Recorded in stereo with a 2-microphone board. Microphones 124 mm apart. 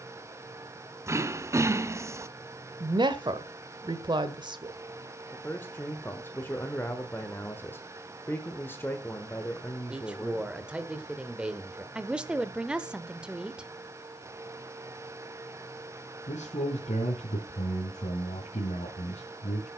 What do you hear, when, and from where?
1.1 s throat clearing: 25° right (ahead or behind), 0.5 m
2.8 s a woman speaking: 40° right (ahead or behind), 1.2 m
5.3 s a man speaking: 15° left (ahead or behind), 1.3 m
9.9 s a man speaking: 10° right (ahead or behind), 1.1 m
11.9 s a woman speaking: 10° right (ahead or behind), 0.8 m
16.3 s a man speaking: 70° left (ahead or behind), 3.5 m